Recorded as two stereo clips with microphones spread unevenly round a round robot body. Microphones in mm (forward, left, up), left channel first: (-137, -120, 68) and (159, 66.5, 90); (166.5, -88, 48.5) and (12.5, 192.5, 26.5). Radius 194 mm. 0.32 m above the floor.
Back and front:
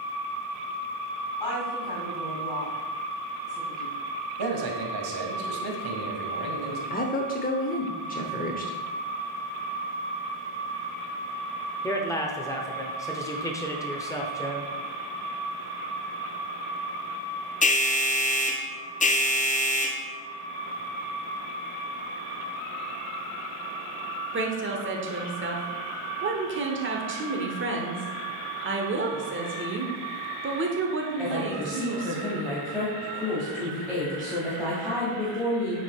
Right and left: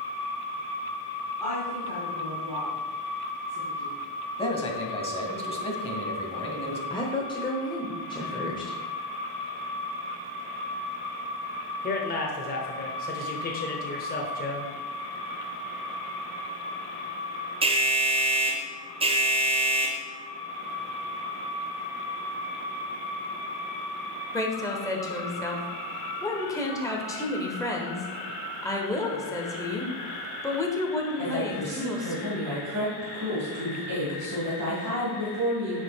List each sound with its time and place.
1.4 s a woman speaking: 160° right, 2.5 m
4.4 s a man speaking: 15° left, 2 m
6.9 s a woman speaking: 130° right, 1.0 m
11.8 s a man speaking: 85° right, 0.9 m
17.6 s an alarm: 170° left, 0.9 m
24.3 s a woman speaking: 15° left, 1.5 m
31.2 s a woman speaking: 120° left, 2.5 m